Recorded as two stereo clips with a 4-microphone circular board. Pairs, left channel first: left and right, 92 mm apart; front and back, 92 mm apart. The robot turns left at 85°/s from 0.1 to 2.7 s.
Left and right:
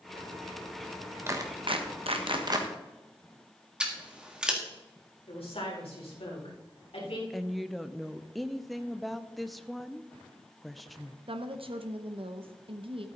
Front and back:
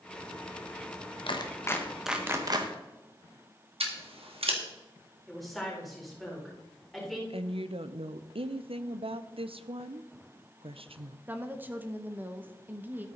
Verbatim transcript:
It was Cyrus who spoke. Adve- and you don't know anything about this one? Question. Some of the children in the mills, indeed,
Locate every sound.
1.3 s a clap: 25° right, 1.3 m; by 2.7 s 145° right, 1.3 m
3.8 s scissors: 170° right, 1.8 m
5.3 s a woman speaking: 90° left, 4 m
7.3 s a woman speaking: straight behind, 0.6 m
11.3 s a woman speaking: 110° right, 0.9 m